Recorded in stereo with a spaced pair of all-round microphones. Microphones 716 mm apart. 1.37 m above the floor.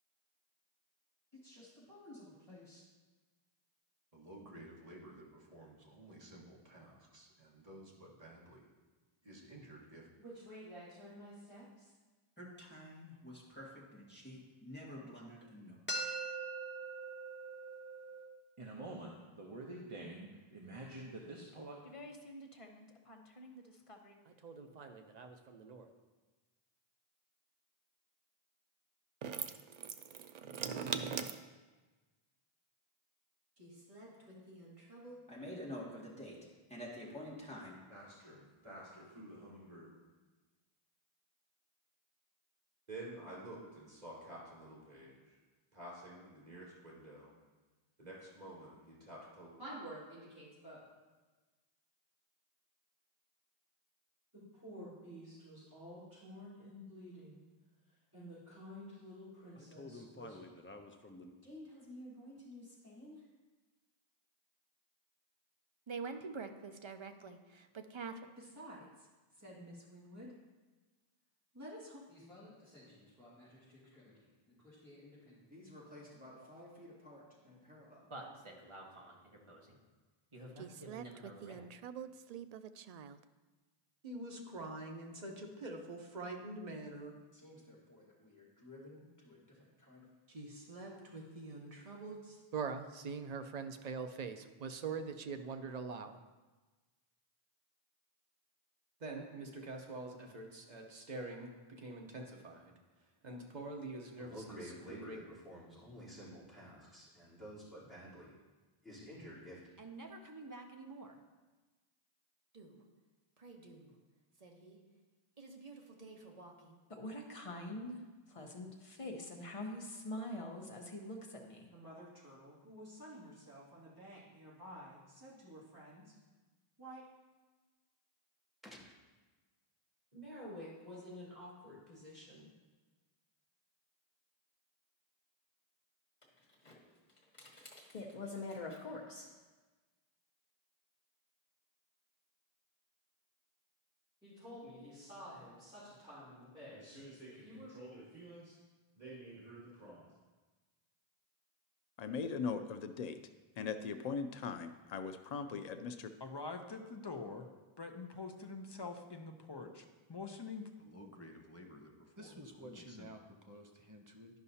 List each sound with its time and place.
1.3 s a man speaking: 40° left (ahead or behind), 2 m
4.1 s a man speaking: 60° right (ahead or behind), 1.6 m
10.2 s a woman speaking: 50° right (ahead or behind), 3.5 m
12.4 s a man speaking: 15° left (ahead or behind), 1.8 m
15.9 s a bell: 15° left (ahead or behind), 0.9 m
18.6 s a man speaking: 45° right (ahead or behind), 0.8 m
21.8 s a woman speaking: 50° left (ahead or behind), 0.9 m
24.2 s a man speaking: 70° right (ahead or behind), 0.7 m
29.2 s dripping: 70° right (ahead or behind), 0.6 m
33.6 s a woman speaking: 50° right (ahead or behind), 1.7 m
35.3 s a man speaking: 10° left (ahead or behind), 1.9 m
37.9 s a man speaking: 55° right (ahead or behind), 4 m
42.9 s a man speaking: 80° right, 3 m
49.6 s a woman speaking: 30° right (ahead or behind), 3 m
54.3 s a woman speaking: 25° right (ahead or behind), 3.5 m
59.5 s a man speaking: 20° left (ahead or behind), 0.5 m
61.4 s a woman speaking: 20° left (ahead or behind), 3 m
65.9 s a woman speaking: 45° right (ahead or behind), 0.6 m
68.4 s a woman speaking: 25° right (ahead or behind), 1.9 m
72.1 s a man speaking: 5° left (ahead or behind), 2.5 m
75.5 s a man speaking: 10° right (ahead or behind), 2.5 m
78.1 s a man speaking: 45° right (ahead or behind), 1.3 m
80.6 s a woman speaking: 65° right (ahead or behind), 0.5 m
84.0 s a woman speaking: 80° right, 1.1 m
87.3 s a man speaking: 25° left (ahead or behind), 2.5 m
90.3 s a woman speaking: 55° right (ahead or behind), 1.0 m
92.5 s a man speaking: 65° right (ahead or behind), 0.6 m
99.0 s a man speaking: 75° right (ahead or behind), 1.1 m
104.2 s a man speaking: centre (ahead or behind), 3.5 m
109.8 s a woman speaking: 30° right (ahead or behind), 0.7 m
112.5 s a woman speaking: 60° right (ahead or behind), 1.1 m
116.9 s a woman speaking: 50° left (ahead or behind), 1.0 m
121.7 s a woman speaking: 30° right (ahead or behind), 2.5 m
128.6 s a gunshot: centre (ahead or behind), 0.7 m
130.1 s a woman speaking: 70° right (ahead or behind), 4 m
136.2 s keys jangling: 75° left (ahead or behind), 1.4 m
137.9 s a woman speaking: 75° left (ahead or behind), 0.9 m
144.2 s a man speaking: 5° right (ahead or behind), 3.5 m
146.7 s a man speaking: 85° right, 1.9 m
152.0 s a man speaking: 70° left (ahead or behind), 0.5 m
156.2 s a man speaking: 40° left (ahead or behind), 0.6 m
160.8 s a man speaking: 20° left (ahead or behind), 0.7 m
162.2 s a man speaking: 25° right (ahead or behind), 0.7 m